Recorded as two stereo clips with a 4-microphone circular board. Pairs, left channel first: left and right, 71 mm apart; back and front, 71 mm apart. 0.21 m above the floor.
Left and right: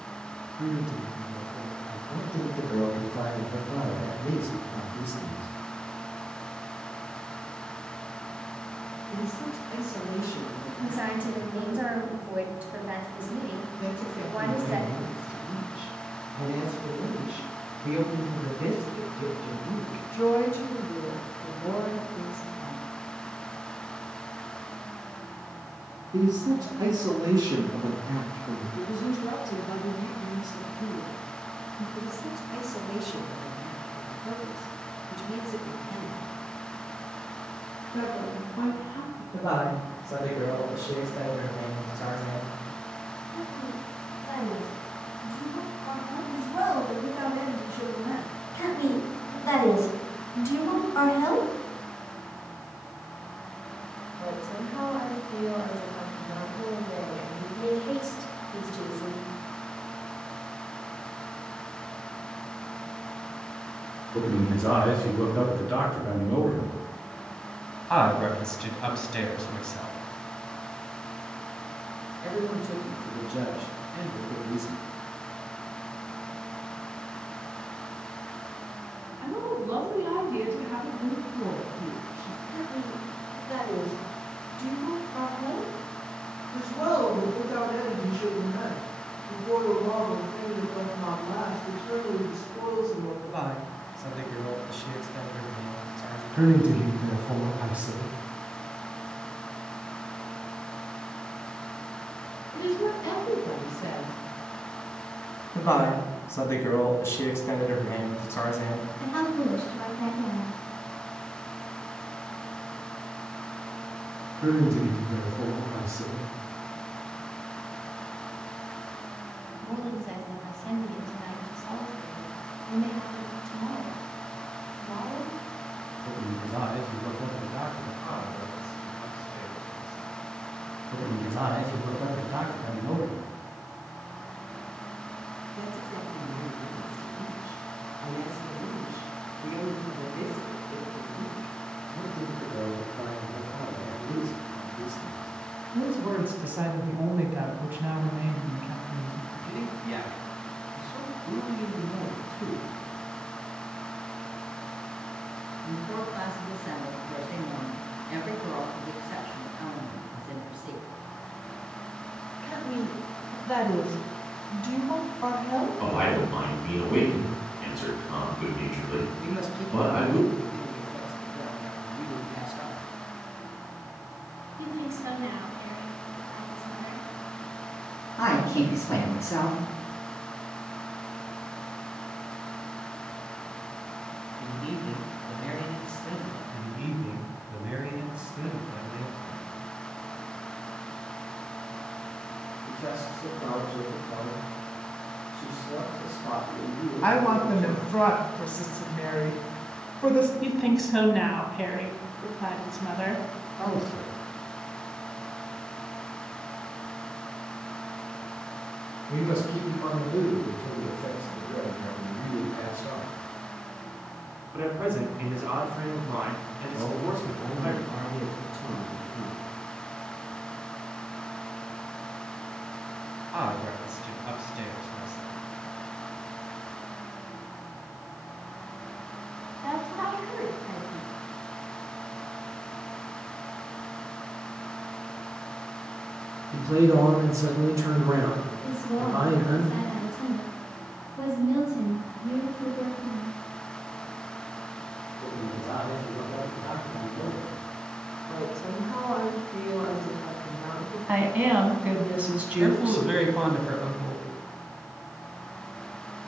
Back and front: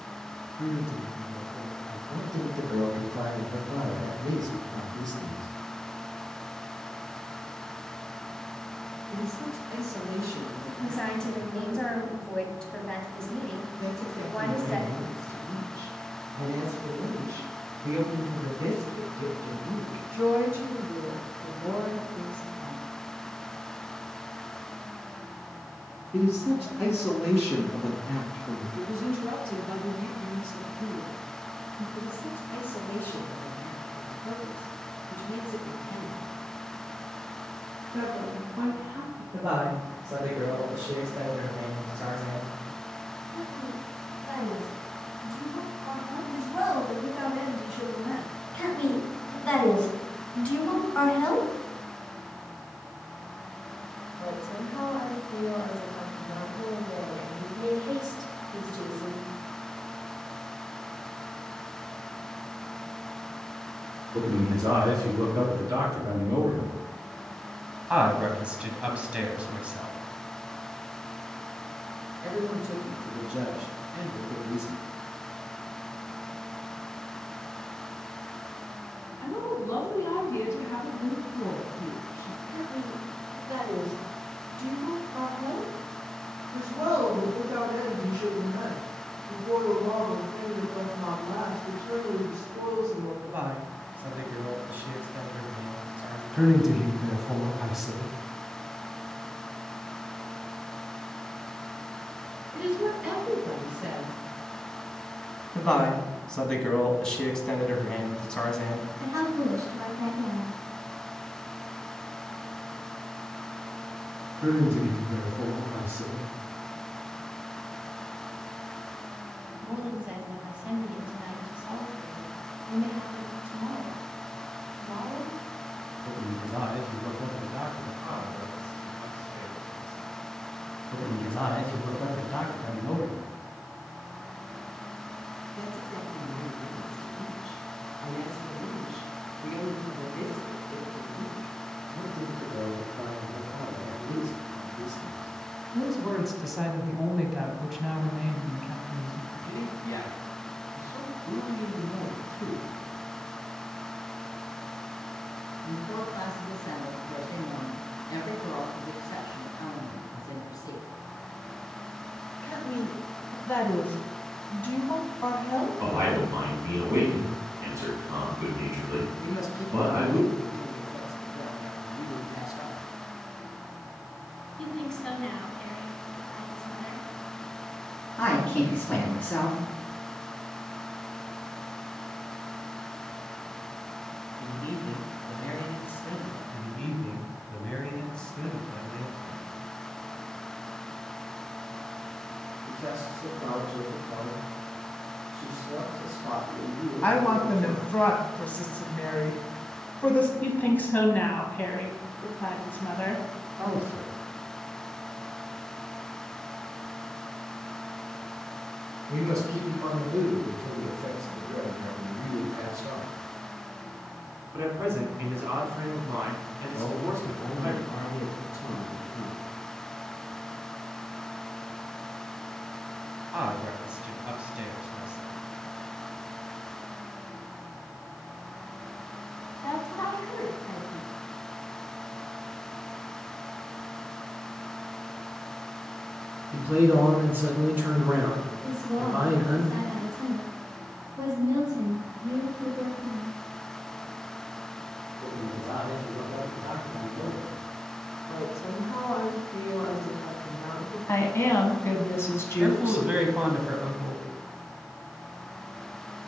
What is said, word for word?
Scientific names are important to prevent misleading. Why is that? George ruled. The Lord is kind. Is such isolation of an act for me? It was interrupted by the mutants appear. It is such isolation of an act for a purpose, which makes it mechanical. Pepper, I'm quite happy. Goodbye, said the girl as she extended her hand to Tarzan. Happy Violet, do you want our help? It is well that without end we should have met. Happy Violet, do you want our help? But somehow I feel as if I cannot go away. I need to make haste, Miss Jason. Opening his eyes, he looked up at the doctor bending over him. I breakfasted upstairs myself. Everyone took me for the judge, and with good reason. And what a lovely idea to have a little boy here. Happy Violet, do you want our help? It's well that without end we should have met. Before the love of many that doth not last eternally disclose your. Goodbye, said the girl as she extended her hand to Tarzan. Turning to him, therefore, I said, it is what everybody says. Goodbye, said the girl as she extended her hand to Tarzan. And how foolish to write that down. Turning to him, therefore, I said, Moreland says that by sending it tonight to Salisbury, we may have it tomorrow. Tomorrow? Opening his eyes, he looked up at the doctor. I breakfasted upstairs myself. Opening his eyes, he looked up at the doctor bending over him. That's exactly my name, Mister Lynch. And as for Lynch, we only have a biscuit fit for Lynch. What did the girl reply to her father at musing about these things? Those words decided the only doubt which now remained in the captain's mind. Getting theatrical. So early in the morning, too. When the four classes assembled Thursday morning, every girl, with the exception of Eleanor, was in her seat. Happy Violet, do you want our help? Oh, I don't mind being awakened, answered Tom good-naturedly. We must keep but I would before the effects of the drug have really passed off. You think so now, Harry? replied his mother. I can't explain myself. In the evening, the marionettes stood by. In the evening, the marionettes stood by lamplight. The tusks of Gaucho were polished. She swept the spot where you were. I want them in front, persisted Mary. For this. You think so now, Harry? replied his mother. How so? We must keep you on the move until the effects of the drug have really passed off. But at present, in his odd frame of mind, and his force could only hardly put Tom in front. I breakfasted upstairs myself. That's what I heard, Peggy. He played on and suddenly turned round. This wall, behind her, sat at a table, was Milton's beautifully built room. Opening his eyes, he looked up at the doctor bending over him. But somehow I feel as if I cannot go. I am, good Missus Jukes. Ethel was very fond of her uncle.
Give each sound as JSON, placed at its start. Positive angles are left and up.
{"t": 0.6, "sound": "a man speaking", "azimuth_deg": -165, "distance_m": 1.3}
{"t": 2.1, "sound": "a man speaking", "azimuth_deg": 30, "distance_m": 3.5}
{"t": 9.1, "sound": "a man speaking", "azimuth_deg": 45, "distance_m": 3.0}
{"t": 10.8, "sound": "a woman speaking", "azimuth_deg": -120, "distance_m": 1.3}
{"t": 13.8, "sound": "a woman speaking", "azimuth_deg": -20, "distance_m": 2.5}
{"t": 20.1, "sound": "a woman speaking", "azimuth_deg": 45, "distance_m": 1.9}
{"t": 26.1, "sound": "a man speaking", "azimuth_deg": -90, "distance_m": 1.8}
{"t": 28.7, "sound": "a woman speaking", "azimuth_deg": 60, "distance_m": 2.5}
{"t": 31.9, "sound": "a man speaking", "azimuth_deg": 180, "distance_m": 1.6}
{"t": 37.9, "sound": "a woman speaking", "azimuth_deg": 60, "distance_m": 2.0}
{"t": 39.3, "sound": "a man speaking", "azimuth_deg": 55, "distance_m": 3.5}
{"t": 43.3, "sound": "a woman speaking", "azimuth_deg": 85, "distance_m": 2.5}
{"t": 46.3, "sound": "a woman speaking", "azimuth_deg": -80, "distance_m": 1.5}
{"t": 48.5, "sound": "a woman speaking", "azimuth_deg": 115, "distance_m": 1.9}
{"t": 54.2, "sound": "a woman speaking", "azimuth_deg": 175, "distance_m": 1.4}
{"t": 57.5, "sound": "a woman speaking", "azimuth_deg": 10, "distance_m": 3.5}
{"t": 64.1, "sound": "a man speaking", "azimuth_deg": 15, "distance_m": 3.0}
{"t": 67.9, "sound": "a man speaking", "azimuth_deg": 35, "distance_m": 1.1}
{"t": 72.2, "sound": "a man speaking", "azimuth_deg": -35, "distance_m": 1.4}
{"t": 79.2, "sound": "a woman speaking", "azimuth_deg": -140, "distance_m": 2.5}
{"t": 82.5, "sound": "a woman speaking", "azimuth_deg": 25, "distance_m": 3.5}
{"t": 86.5, "sound": "a woman speaking", "azimuth_deg": 10, "distance_m": 3.0}
{"t": 93.2, "sound": "a man speaking", "azimuth_deg": 5, "distance_m": 1.1}
{"t": 96.3, "sound": "a man speaking", "azimuth_deg": -75, "distance_m": 1.0}
{"t": 102.5, "sound": "a woman speaking", "azimuth_deg": 70, "distance_m": 2.5}
{"t": 105.5, "sound": "a man speaking", "azimuth_deg": 105, "distance_m": 1.3}
{"t": 109.0, "sound": "a woman speaking", "azimuth_deg": 20, "distance_m": 2.5}
{"t": 114.4, "sound": "a man speaking", "azimuth_deg": -50, "distance_m": 1.9}
{"t": 119.6, "sound": "a woman speaking", "azimuth_deg": 35, "distance_m": 1.5}
{"t": 126.0, "sound": "a man speaking", "azimuth_deg": -50, "distance_m": 1.1}
{"t": 128.0, "sound": "a man speaking", "azimuth_deg": 35, "distance_m": 2.0}
{"t": 130.9, "sound": "a man speaking", "azimuth_deg": -120, "distance_m": 1.4}
{"t": 135.6, "sound": "a woman speaking", "azimuth_deg": -95, "distance_m": 2.0}
{"t": 141.9, "sound": "a man speaking", "azimuth_deg": 25, "distance_m": 3.5}
{"t": 145.7, "sound": "a woman speaking", "azimuth_deg": -90, "distance_m": 1.1}
{"t": 149.3, "sound": "a man speaking", "azimuth_deg": -170, "distance_m": 1.4}
{"t": 155.6, "sound": "a woman speaking", "azimuth_deg": -165, "distance_m": 2.5}
{"t": 162.4, "sound": "a woman speaking", "azimuth_deg": 145, "distance_m": 1.1}
{"t": 165.8, "sound": "a man speaking", "azimuth_deg": -5, "distance_m": 2.0}
{"t": 169.2, "sound": "a man speaking", "azimuth_deg": -170, "distance_m": 1.6}
{"t": 174.6, "sound": "a woman speaking", "azimuth_deg": -100, "distance_m": 1.8}
{"t": 178.2, "sound": "a man speaking", "azimuth_deg": 110, "distance_m": 1.6}
{"t": 184.4, "sound": "a man speaking", "azimuth_deg": 155, "distance_m": 1.3}
{"t": 186.5, "sound": "a man speaking", "azimuth_deg": -130, "distance_m": 1.3}
{"t": 192.7, "sound": "a man speaking", "azimuth_deg": 50, "distance_m": 3.0}
{"t": 197.0, "sound": "a woman speaking", "azimuth_deg": 140, "distance_m": 1.2}
{"t": 200.4, "sound": "a woman speaking", "azimuth_deg": 170, "distance_m": 1.3}
{"t": 203.6, "sound": "a man speaking", "azimuth_deg": 5, "distance_m": 1.1}
{"t": 209.1, "sound": "a man speaking", "azimuth_deg": 35, "distance_m": 3.0}
{"t": 214.5, "sound": "a man speaking", "azimuth_deg": -35, "distance_m": 2.0}
{"t": 216.7, "sound": "a man speaking", "azimuth_deg": -175, "distance_m": 1.5}
{"t": 223.3, "sound": "a man speaking", "azimuth_deg": -40, "distance_m": 1.0}
{"t": 229.6, "sound": "a woman speaking", "azimuth_deg": -155, "distance_m": 1.4}
{"t": 236.5, "sound": "a man speaking", "azimuth_deg": -55, "distance_m": 1.9}
{"t": 238.6, "sound": "a woman speaking", "azimuth_deg": 40, "distance_m": 3.5}
{"t": 245.2, "sound": "a man speaking", "azimuth_deg": 55, "distance_m": 3.5}
{"t": 248.3, "sound": "a woman speaking", "azimuth_deg": 170, "distance_m": 1.5}
{"t": 251.1, "sound": "a woman speaking", "azimuth_deg": -150, "distance_m": 1.3}
{"t": 252.6, "sound": "a man speaking", "azimuth_deg": -20, "distance_m": 1.1}